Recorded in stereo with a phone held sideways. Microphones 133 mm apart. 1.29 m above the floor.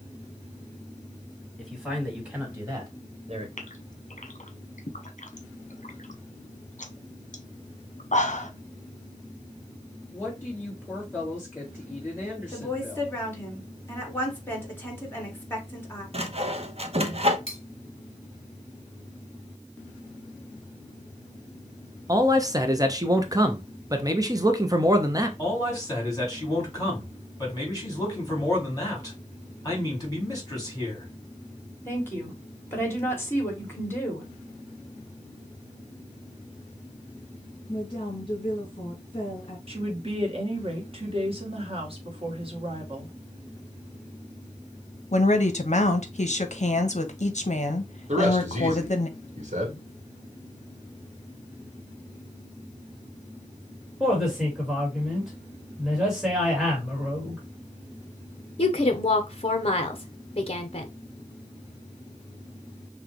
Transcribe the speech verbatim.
If you find that you cannot do that, there. What did you poor fellows get to eat at Andersonville? The boys stood round him, and at once bent attentive and expectant eyes. All I've said is that she won't come, but maybe she's looking for more than that. All I've said is that she won't come, but maybe she's looking for more than that. I mean to be mistress here. Thank you, but I do not see what you can do. Madame de Villefort fell at... She would be at any rate two days in the house before his arrival. When ready to mount, he shook hands with each man the rest and recorded is easy, the name. He said. For the sake of argument, let us say I am a rogue. You couldn't walk four miles, began Ben.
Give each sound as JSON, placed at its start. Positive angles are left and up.
{"t": 1.6, "sound": "a man speaking", "side_deg": 5, "distance_m": 2.5}
{"t": 3.6, "sound": "a gasp", "side_deg": 65, "distance_m": 1.0}
{"t": 10.1, "sound": "a woman speaking", "side_deg": 15, "distance_m": 3.0}
{"t": 12.5, "sound": "a woman speaking", "side_deg": 15, "distance_m": 1.9}
{"t": 16.1, "sound": "sawing", "side_deg": -50, "distance_m": 0.7}
{"t": 17.5, "sound": "cutlery clinking", "side_deg": 45, "distance_m": 1.6}
{"t": 22.1, "sound": "a man speaking", "side_deg": -30, "distance_m": 0.6}
{"t": 25.4, "sound": "a man speaking", "side_deg": 25, "distance_m": 3.0}
{"t": 31.9, "sound": "a woman speaking", "side_deg": 15, "distance_m": 2.5}
{"t": 37.7, "sound": "a woman speaking", "side_deg": 40, "distance_m": 2.0}
{"t": 39.7, "sound": "a woman speaking", "side_deg": -45, "distance_m": 1.3}
{"t": 45.1, "sound": "a woman speaking", "side_deg": 60, "distance_m": 0.9}
{"t": 48.1, "sound": "a man speaking", "side_deg": -55, "distance_m": 1.5}
{"t": 54.0, "sound": "a woman speaking", "side_deg": -5, "distance_m": 1.8}
{"t": 58.6, "sound": "a woman speaking", "side_deg": 45, "distance_m": 0.7}